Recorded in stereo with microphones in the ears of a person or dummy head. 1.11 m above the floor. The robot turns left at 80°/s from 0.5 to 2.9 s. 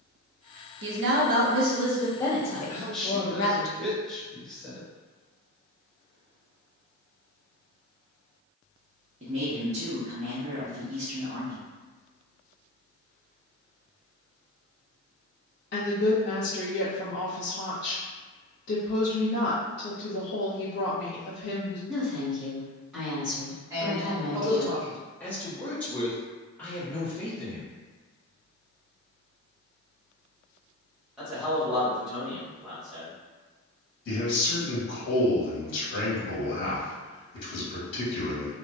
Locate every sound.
0.8 s a woman speaking: 80° right, 0.6 m; by 3.7 s 110° left, 0.6 m
2.7 s a woman speaking: 20° left (ahead or behind), 1.0 m; by 4.9 s 5° left (ahead or behind), 1.0 m
9.2 s a man speaking: 35° right (ahead or behind), 0.9 m
15.7 s a woman speaking: 60° left (ahead or behind), 0.6 m
21.9 s a woman speaking: 5° right (ahead or behind), 1.6 m
23.7 s a man speaking: 20° right (ahead or behind), 1.1 m
25.2 s a man speaking: 5° left (ahead or behind), 0.7 m
31.2 s a man speaking: 5° right (ahead or behind), 1.5 m
34.0 s a man speaking: 65° left (ahead or behind), 1.4 m